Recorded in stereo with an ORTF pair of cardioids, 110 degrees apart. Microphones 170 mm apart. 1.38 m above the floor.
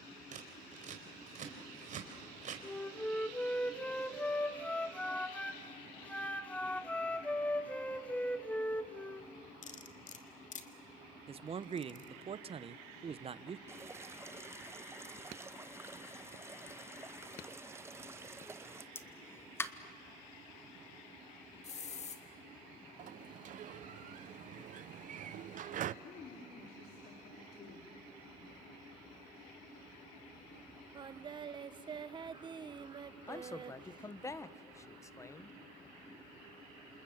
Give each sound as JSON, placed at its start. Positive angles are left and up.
{"t": 0.3, "sound": "scissors", "azimuth_deg": -50, "distance_m": 4.0}
{"t": 2.6, "sound": "a flute", "azimuth_deg": 10, "distance_m": 1.2}
{"t": 9.6, "sound": "cutlery clinking", "azimuth_deg": 50, "distance_m": 2.0}
{"t": 11.3, "sound": "a man speaking", "azimuth_deg": -35, "distance_m": 0.9}
{"t": 13.7, "sound": "dripping", "azimuth_deg": -15, "distance_m": 1.1}
{"t": 18.9, "sound": "a pop", "azimuth_deg": 15, "distance_m": 1.3}
{"t": 21.6, "sound": "a hiss", "azimuth_deg": 40, "distance_m": 2.0}
{"t": 23.0, "sound": "a sliding door", "azimuth_deg": -50, "distance_m": 0.6}
{"t": 26.0, "sound": "a woman speaking", "azimuth_deg": 60, "distance_m": 3.5}
{"t": 30.9, "sound": "singing", "azimuth_deg": -30, "distance_m": 0.6}
{"t": 33.3, "sound": "a man speaking", "azimuth_deg": 20, "distance_m": 1.2}